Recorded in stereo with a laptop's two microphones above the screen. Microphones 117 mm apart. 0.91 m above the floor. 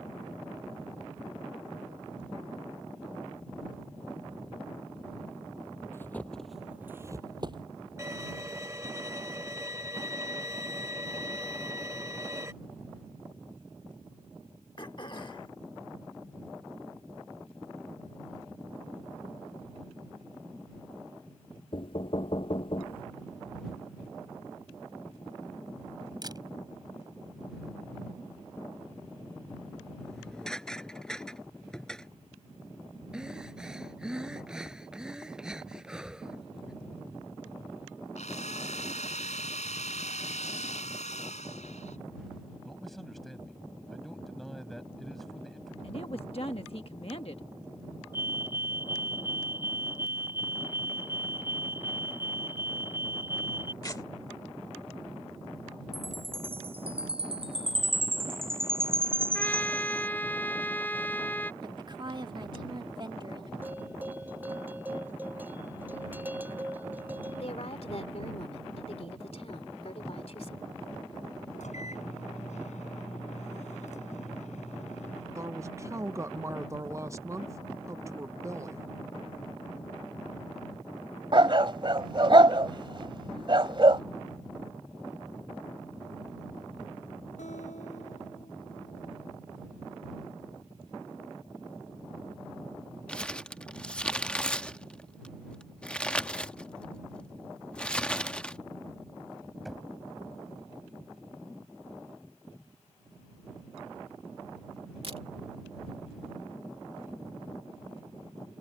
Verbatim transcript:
Was done as he commanded. Like the cry of an itinerant vendor in a... They arrived at that very moment at the gate of the town, guarded by a two separate. A cow got mired there last month, up to her belly.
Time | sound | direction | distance
5.9 | footsteps | 20° left (ahead or behind) | ?
8.0 | a violin | 25° right (ahead or behind) | ?
14.8 | throat clearing | 40° left (ahead or behind) | ?
21.7 | knocking | 45° left (ahead or behind) | ?
26.2 | a camera shutter | 35° right (ahead or behind) | ?
30.0 | dishes clattering | 5° left (ahead or behind) | ?
33.1 | breathing | 5° right (ahead or behind) | ?
38.1 | a drill | 75° left (ahead or behind) | ?
42.6 | a man speaking | centre (ahead or behind) | ?
45.8 | a woman speaking | 55° left (ahead or behind) | ?
48.1 | a fire alarm | 40° left (ahead or behind) | ?
53.8 | tearing paper | 35° left (ahead or behind) | ?
55.9 | a chime | 50° right (ahead or behind) | ?
59.3 | a trumpet | 15° left (ahead or behind) | ?
61.6 | a woman speaking | 40° right (ahead or behind) | ?
63.6 | a bell | 15° right (ahead or behind) | ?
67.4 | a woman speaking | 60° left (ahead or behind) | ?
71.6 | a microwave | 90° left | ?
75.3 | a woman speaking | 25° right (ahead or behind) | ?
81.3 | a dog barking | 45° right (ahead or behind) | ?
87.4 | a guitar | 85° left | ?
93.1 | crumpling | 10° left (ahead or behind) | ?
99.7 | knocking | centre (ahead or behind) | ?
105.0 | a camera shutter | 50° right (ahead or behind) | ?